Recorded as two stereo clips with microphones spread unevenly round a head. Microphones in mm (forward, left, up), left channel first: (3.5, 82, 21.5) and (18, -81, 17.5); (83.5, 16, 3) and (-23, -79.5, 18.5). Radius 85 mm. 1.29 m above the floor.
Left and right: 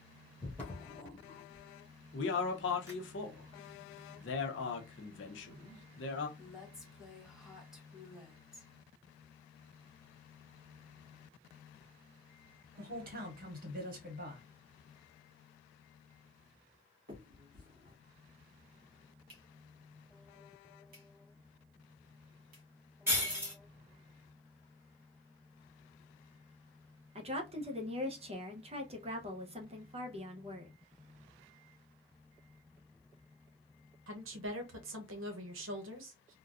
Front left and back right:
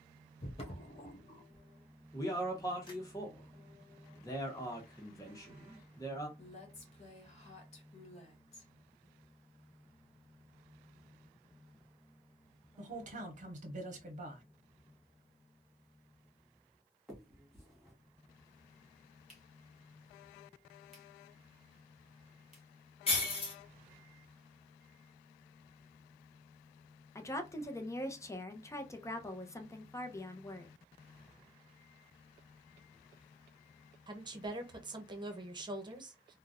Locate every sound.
0.4 s footsteps: 30° left, 1.5 m; by 3.0 s 15° right, 2.5 m
2.1 s a man speaking: 115° left, 0.8 m
6.4 s a woman speaking: straight ahead, 1.8 m
12.8 s a man speaking: 105° right, 1.0 m
17.1 s a finger snap: 50° right, 1.7 m
23.1 s breaking glass: 10° right, 1.6 m
27.1 s a woman speaking: 30° right, 0.8 m
34.1 s a woman speaking: 80° right, 0.9 m